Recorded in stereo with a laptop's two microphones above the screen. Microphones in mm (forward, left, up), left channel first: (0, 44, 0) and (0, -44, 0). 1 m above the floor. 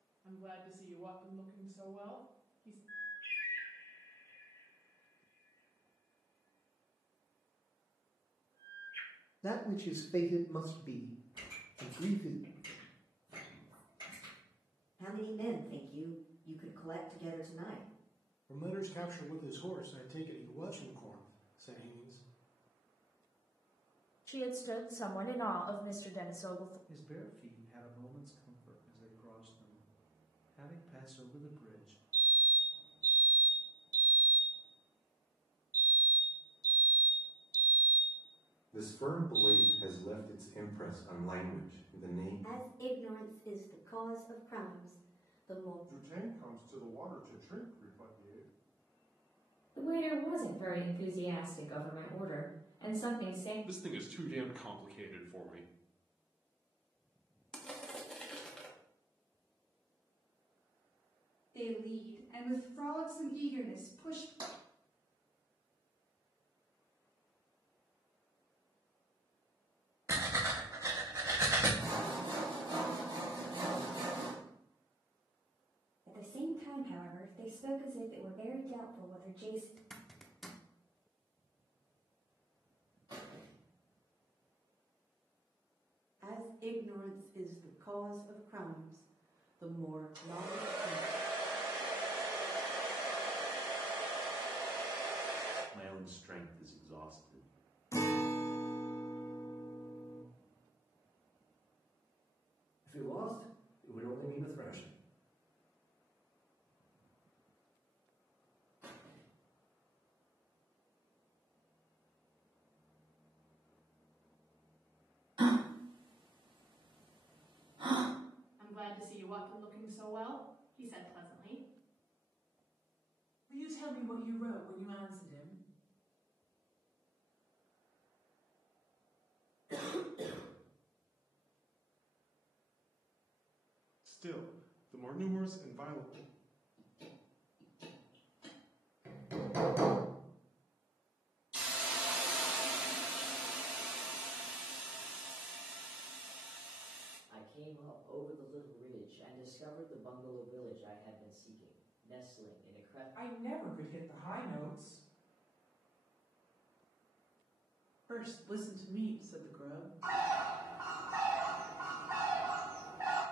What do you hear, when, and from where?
0.2 s a woman speaking: 15° right (ahead or behind), 0.9 m
2.9 s a bird: 35° left (ahead or behind), 1.3 m
9.4 s a man speaking: 30° left (ahead or behind), 0.7 m
11.3 s a pop: 65° right (ahead or behind), 2.5 m
15.0 s a woman speaking: 50° left (ahead or behind), 1.4 m
18.5 s a man speaking: 35° left (ahead or behind), 0.6 m
24.3 s a woman speaking: 35° left (ahead or behind), 0.7 m
26.9 s a man speaking: centre (ahead or behind), 0.5 m
32.1 s a fire alarm: 35° right (ahead or behind), 1.5 m
38.7 s a man speaking: 60° left (ahead or behind), 2.0 m
42.4 s a woman speaking: 35° left (ahead or behind), 0.8 m
45.9 s a man speaking: 40° right (ahead or behind), 2.5 m
49.8 s a woman speaking: 60° left (ahead or behind), 1.4 m
53.6 s a man speaking: 10° right (ahead or behind), 0.7 m
57.5 s crushing: 10° left (ahead or behind), 0.6 m
61.5 s a woman speaking: 50° left (ahead or behind), 1.6 m
64.4 s tapping: 65° right (ahead or behind), 1.5 m
70.1 s breathing: 35° right (ahead or behind), 0.8 m
71.8 s sawing: 70° right (ahead or behind), 1.4 m
76.1 s a woman speaking: 60° right (ahead or behind), 1.3 m
79.8 s a zipper: 5° left (ahead or behind), 0.5 m
83.1 s a squeak: 55° right (ahead or behind), 1.2 m
86.2 s a woman speaking: 30° right (ahead or behind), 0.8 m
90.2 s a hair dryer: 65° right (ahead or behind), 2.5 m
95.7 s a man speaking: 20° right (ahead or behind), 1.1 m
97.9 s a guitar: 35° left (ahead or behind), 0.5 m
102.9 s a man speaking: 35° left (ahead or behind), 1.1 m
108.8 s a squeak: 25° right (ahead or behind), 0.6 m
115.4 s a gasp: 65° right (ahead or behind), 0.6 m
118.6 s a woman speaking: 20° right (ahead or behind), 2.5 m
123.5 s a woman speaking: 40° left (ahead or behind), 1.8 m
129.7 s a cough: 75° right (ahead or behind), 2.5 m
134.1 s a man speaking: 15° right (ahead or behind), 0.7 m
136.1 s ticking: 55° left (ahead or behind), 1.4 m
139.1 s hammering: 25° right (ahead or behind), 1.1 m
141.5 s a hiss: 15° right (ahead or behind), 1.0 m
147.3 s a man speaking: 65° right (ahead or behind), 2 m
153.2 s a woman speaking: 50° left (ahead or behind), 2 m
158.1 s a woman speaking: 40° right (ahead or behind), 1.5 m
160.0 s a bird: 30° right (ahead or behind), 0.7 m